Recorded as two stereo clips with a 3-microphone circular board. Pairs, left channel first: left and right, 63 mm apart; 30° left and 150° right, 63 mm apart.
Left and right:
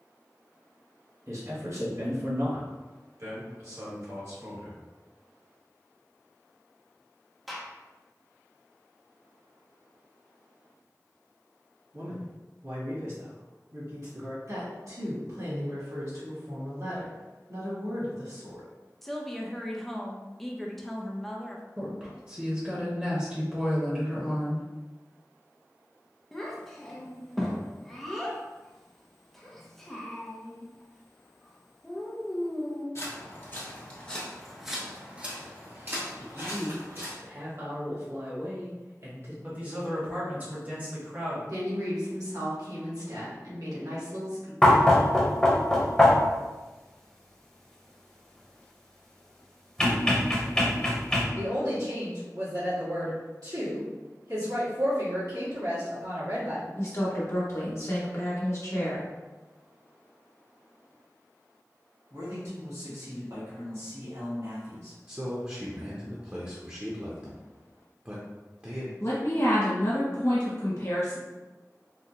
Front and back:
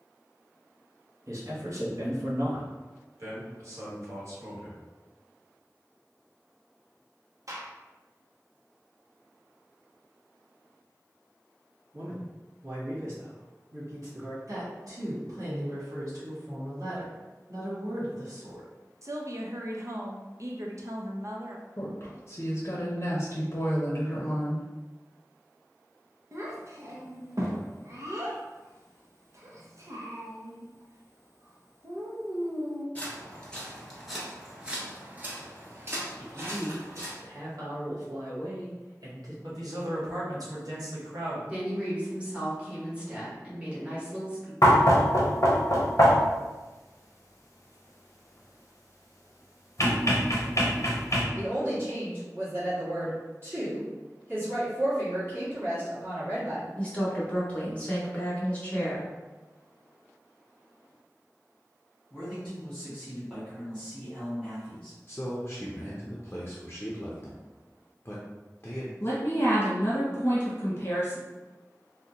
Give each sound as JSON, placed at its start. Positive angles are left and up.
{"t": 1.3, "sound": "a man speaking", "azimuth_deg": -120, "distance_m": 0.9}
{"t": 3.2, "sound": "a man speaking", "azimuth_deg": -120, "distance_m": 1.4}
{"t": 7.5, "sound": "a gunshot", "azimuth_deg": 180, "distance_m": 0.6}
{"t": 11.9, "sound": "a man speaking", "azimuth_deg": -115, "distance_m": 2.0}
{"t": 14.5, "sound": "a woman speaking", "azimuth_deg": -120, "distance_m": 1.8}
{"t": 19.0, "sound": "a woman speaking", "azimuth_deg": 175, "distance_m": 0.5}
{"t": 21.8, "sound": "a woman speaking", "azimuth_deg": -20, "distance_m": 0.6}
{"t": 26.3, "sound": "a child speaking", "azimuth_deg": 175, "distance_m": 0.5}
{"t": 33.0, "sound": "footsteps", "azimuth_deg": 85, "distance_m": 1.3}
{"t": 36.2, "sound": "a man speaking", "azimuth_deg": -135, "distance_m": 1.2}
{"t": 39.4, "sound": "a man speaking", "azimuth_deg": -155, "distance_m": 1.1}
{"t": 41.5, "sound": "a woman speaking", "azimuth_deg": -80, "distance_m": 1.3}
{"t": 44.6, "sound": "knocking", "azimuth_deg": 15, "distance_m": 0.7}
{"t": 51.4, "sound": "a woman speaking", "azimuth_deg": -100, "distance_m": 1.6}
{"t": 56.8, "sound": "a woman speaking", "azimuth_deg": 90, "distance_m": 1.0}
{"t": 62.1, "sound": "a man speaking", "azimuth_deg": -65, "distance_m": 1.5}
{"t": 65.1, "sound": "a man speaking", "azimuth_deg": -25, "distance_m": 0.5}
{"t": 69.0, "sound": "a woman speaking", "azimuth_deg": 65, "distance_m": 1.4}